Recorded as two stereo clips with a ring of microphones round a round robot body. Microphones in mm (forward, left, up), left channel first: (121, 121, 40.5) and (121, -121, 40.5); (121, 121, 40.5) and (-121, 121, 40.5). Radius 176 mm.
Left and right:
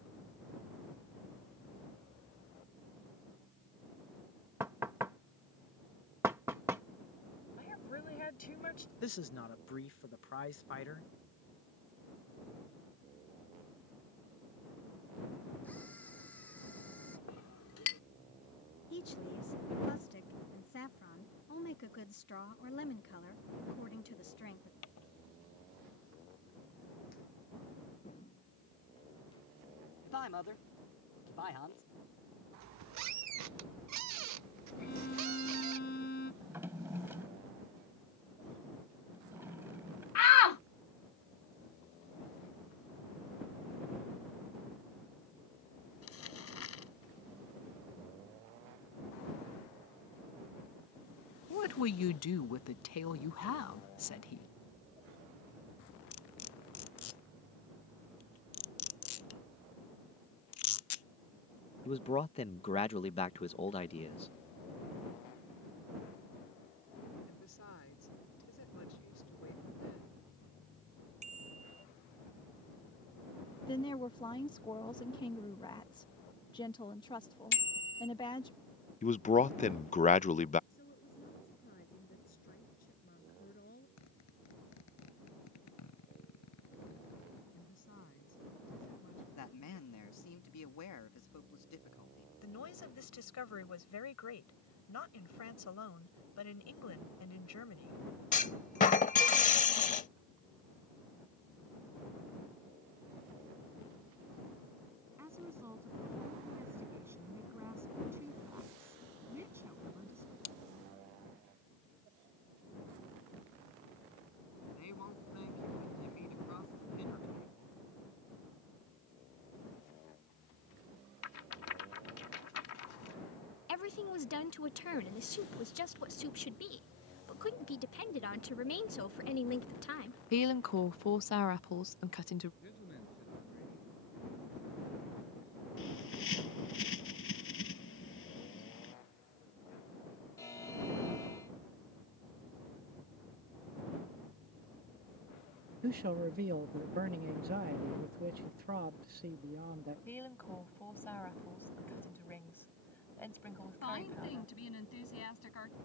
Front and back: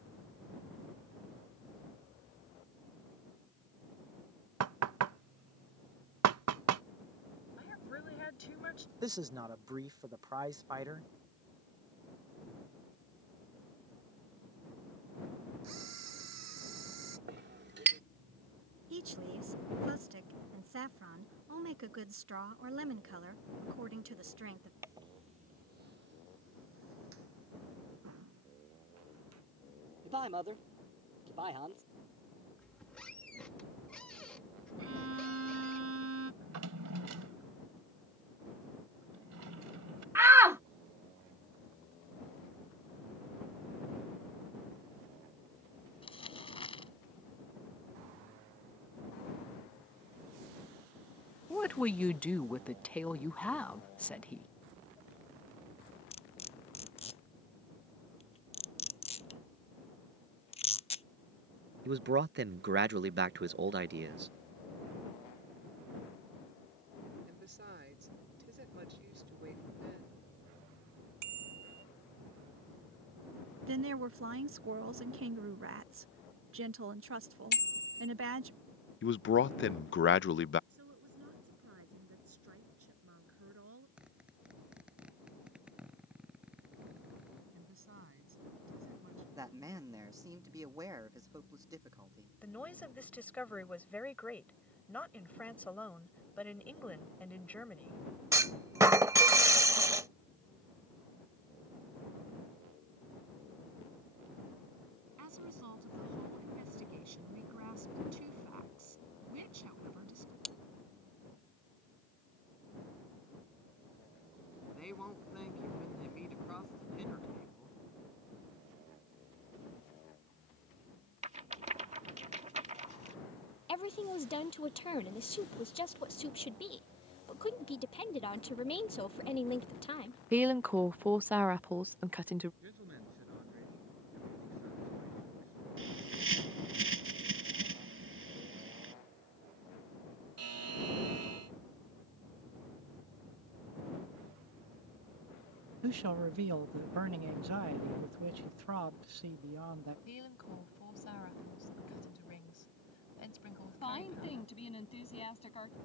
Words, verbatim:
I have really had too much. This is not a brief for the prize fighter. Peach leaves, caustic, and saffron all make a good straw or lemon color according to the strength of. Goodbye, Mother. Goodbye, Hans. Ah! What will you do with the tail you have? Said he. He was brought then gradually back to his old ideas. And besides, 'tisn't much use to wait for men. Then there were flying squirrels and kangaroo rats, gentle and trustful, and a badger. He was brought then gradually back. So it was not surprising that Striped Chipmunk heard all. And besides, 'tisn't much. That man there seemed to be aware of his hopeless difficulty. The noise of this discovery was very great, not in France alone, but in England and in Germany. As a result of the whole investigation, they grasped two facts, which, however, they won't thank you when they meet across the dinner table. Everything was done to a turn, and the soup was just what soup should be, but couldn't be depended on to remain so for any length of time. Peel and core four sour apples and cut into... Gentlemen, said Andre. Who shall reveal the burning anxiety with which he throbbed to see beyond that? Peel and core four sour apples and cut into rings. Then sprinkle with curry powder. Fine thing to be an enthusiastic art.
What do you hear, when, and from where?
4.6 s knocking: 170° right
7.6 s a woman speaking: 35° left
9.0 s a man speaking: 105° left
15.6 s a camera shutter: 175° left
17.3 s a clink: 135° left
18.9 s a woman speaking: 145° left
24.8 s footsteps: 105° left; by 29.4 s 170° left
30.1 s a man speaking: 115° left
32.6 s a squeak: 85° right
34.8 s a violin: 155° left
36.4 s a drawer: 175° right
40.1 s a shout: 100° left
46.0 s crumpling: 70° left
51.5 s a woman speaking: 85° left
56.1 s cutlery clinking: 70° left
61.9 s a man speaking: 150° left
67.2 s a woman speaking: 135° left
71.2 s a bicycle bell: 160° right
73.7 s a woman speaking: 165° left
77.5 s a bicycle bell: 50° left
79.0 s a man speaking: 30° left
80.7 s a woman speaking: 155° left
84.0 s a zipper: 95° left
87.5 s a woman speaking: 150° left
89.3 s a man speaking: 105° left
92.4 s a woman speaking: 85° left
98.3 s a clunk: 115° left
105.2 s a woman speaking: 175° right
110.5 s breaking glass: 90° left
114.7 s a woman speaking: 90° left
121.2 s a rattle: 120° left
123.7 s a woman speaking: 70° left
130.3 s a woman speaking: 95° left
132.6 s a man speaking: 155° left
135.8 s a bird: 145° left
140.4 s a buzzer: 170° left
145.8 s a man speaking: 150° right
150.1 s a woman speaking: 10° left
153.8 s a woman speaking: 65° left